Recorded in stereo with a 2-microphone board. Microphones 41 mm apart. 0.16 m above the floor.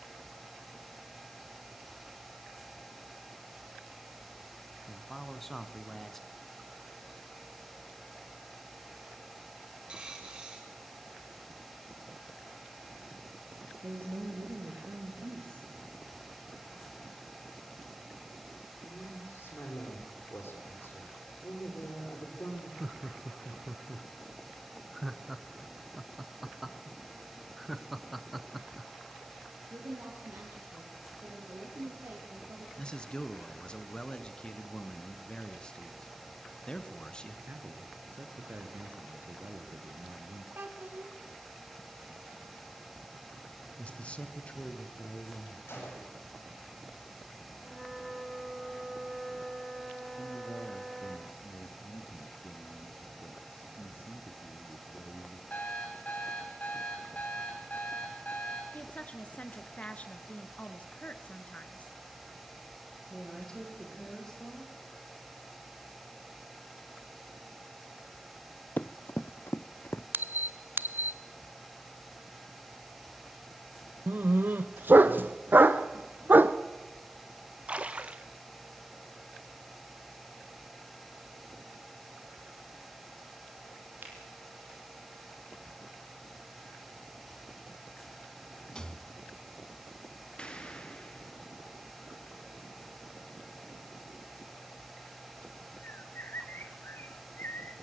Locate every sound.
4.9 s a man speaking: 5° left (ahead or behind), 1.6 m
9.9 s a dropped coin: 25° right (ahead or behind), 7 m
13.8 s a woman speaking: 70° right (ahead or behind), 4.5 m
18.8 s a man speaking: 75° left (ahead or behind), 7 m
22.8 s laughter: centre (ahead or behind), 1.5 m
29.7 s a woman speaking: 70° right (ahead or behind), 5 m
32.8 s a man speaking: 20° left (ahead or behind), 1.4 m
37.5 s a man speaking: 60° right (ahead or behind), 3 m
40.5 s a child speaking: 55° right (ahead or behind), 1.8 m
43.8 s a man speaking: 30° left (ahead or behind), 1.8 m
45.7 s a gunshot: 75° left (ahead or behind), 8 m
47.6 s a flute: 10° left (ahead or behind), 4.5 m
50.2 s a man speaking: 60° left (ahead or behind), 2.5 m
55.5 s an alarm clock: 40° left (ahead or behind), 6 m
58.7 s a woman speaking: 35° left (ahead or behind), 2 m
63.1 s a woman speaking: 10° left (ahead or behind), 6 m
68.8 s running footsteps: 45° left (ahead or behind), 0.5 m; by 70.0 s 65° left (ahead or behind), 0.7 m
70.1 s a squeak: 65° right (ahead or behind), 0.5 m
74.1 s a dog barking: 55° right (ahead or behind), 0.9 m
77.7 s a splash: 35° right (ahead or behind), 1.1 m
84.0 s a finger snap: 55° right (ahead or behind), 5 m
88.8 s a rattle: 20° left (ahead or behind), 1.2 m
90.4 s an explosion: 25° left (ahead or behind), 1.6 m
95.8 s a bird: 65° left (ahead or behind), 1.8 m